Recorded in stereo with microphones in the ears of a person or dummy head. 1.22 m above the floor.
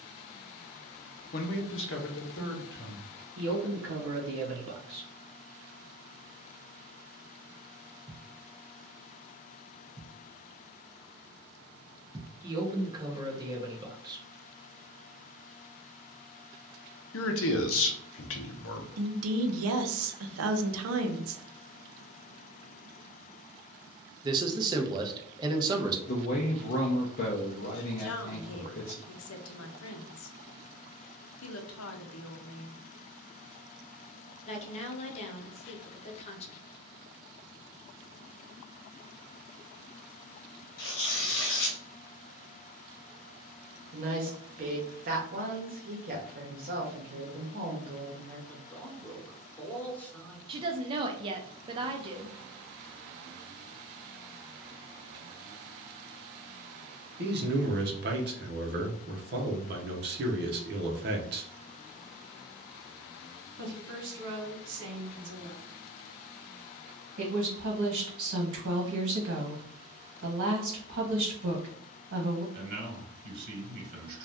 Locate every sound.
1.3 s a man speaking: 45° left (ahead or behind), 0.6 m; by 3.0 s 55° left (ahead or behind), 1.3 m
3.4 s a man speaking: 75° right (ahead or behind), 0.7 m
8.1 s a thud: 15° right (ahead or behind), 0.7 m
12.4 s a man speaking: 25° right (ahead or behind), 1.0 m
17.1 s a man speaking: 65° left (ahead or behind), 0.6 m
19.0 s a woman speaking: 80° right, 0.6 m
24.2 s a man speaking: 25° right (ahead or behind), 0.6 m
26.1 s a man speaking: 45° left (ahead or behind), 0.6 m
28.0 s a woman speaking: 75° left (ahead or behind), 0.6 m
34.5 s a woman speaking: 35° left (ahead or behind), 0.7 m
40.8 s tearing paper: 60° left (ahead or behind), 1.1 m
43.9 s a woman speaking: 45° right (ahead or behind), 0.9 m
48.5 s a man speaking: 10° left (ahead or behind), 1.2 m
50.5 s a woman speaking: 30° right (ahead or behind), 0.5 m
57.2 s a man speaking: 50° right (ahead or behind), 0.8 m
63.6 s a woman speaking: 55° right (ahead or behind), 0.8 m
67.2 s a woman speaking: 70° right (ahead or behind), 1.0 m
72.5 s a man speaking: 55° right (ahead or behind), 1.5 m